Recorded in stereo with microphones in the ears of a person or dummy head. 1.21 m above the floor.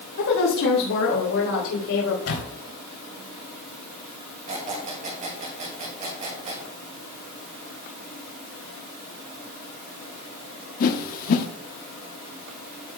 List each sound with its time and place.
0.2 s a woman speaking: 85° left, 4 m; by 2.2 s 80° left, 4 m
2.3 s a camera shutter: 85° left, 3 m
4.5 s a squeak: 30° right (ahead or behind), 2 m
10.8 s a whoosh: 45° left (ahead or behind), 1.0 m